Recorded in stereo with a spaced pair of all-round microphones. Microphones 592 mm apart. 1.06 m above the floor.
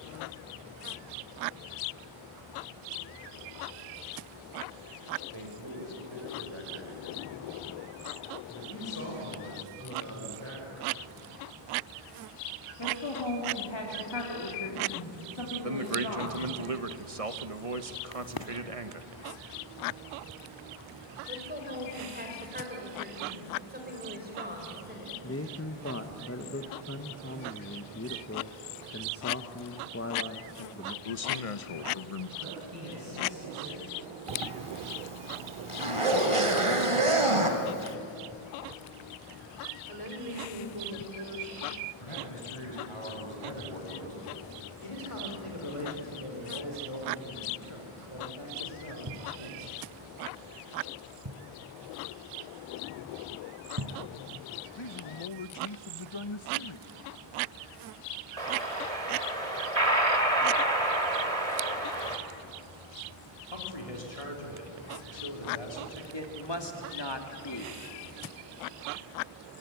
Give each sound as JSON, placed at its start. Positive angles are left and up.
{"t": 5.3, "sound": "a man speaking", "side_deg": -50, "distance_m": 5.0}
{"t": 8.5, "sound": "a man speaking", "side_deg": 25, "distance_m": 6.0}
{"t": 12.8, "sound": "a woman speaking", "side_deg": 50, "distance_m": 3.0}
{"t": 15.6, "sound": "a man speaking", "side_deg": -70, "distance_m": 1.4}
{"t": 18.1, "sound": "a crack", "side_deg": 35, "distance_m": 1.3}
{"t": 21.3, "sound": "a woman speaking", "side_deg": -15, "distance_m": 4.5}
{"t": 25.2, "sound": "a man speaking", "side_deg": 25, "distance_m": 1.1}
{"t": 31.1, "sound": "a man speaking", "side_deg": 70, "distance_m": 0.9}
{"t": 32.4, "sound": "a man speaking", "side_deg": -60, "distance_m": 10.0}
{"t": 34.3, "sound": "a zipper", "side_deg": -55, "distance_m": 2.5}
{"t": 39.9, "sound": "a woman speaking", "side_deg": 80, "distance_m": 4.5}
{"t": 42.0, "sound": "a man speaking", "side_deg": 55, "distance_m": 7.5}
{"t": 44.8, "sound": "a man speaking", "side_deg": 60, "distance_m": 3.5}
{"t": 49.1, "sound": "a thud", "side_deg": -40, "distance_m": 1.7}
{"t": 54.8, "sound": "a man speaking", "side_deg": 50, "distance_m": 1.2}
{"t": 58.4, "sound": "an explosion", "side_deg": -75, "distance_m": 2.5}
{"t": 63.5, "sound": "a man speaking", "side_deg": 65, "distance_m": 3.5}
{"t": 66.1, "sound": "a woman speaking", "side_deg": 45, "distance_m": 2.5}